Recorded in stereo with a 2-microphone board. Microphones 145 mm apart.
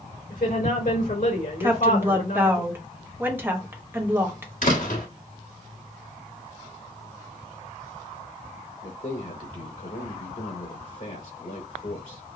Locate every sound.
0.3 s a woman speaking: 65° left (ahead or behind), 3 m
1.6 s a woman speaking: 15° right (ahead or behind), 1.3 m
4.6 s a door slam: 60° left (ahead or behind), 1.4 m
8.8 s a man speaking: 70° left (ahead or behind), 2.5 m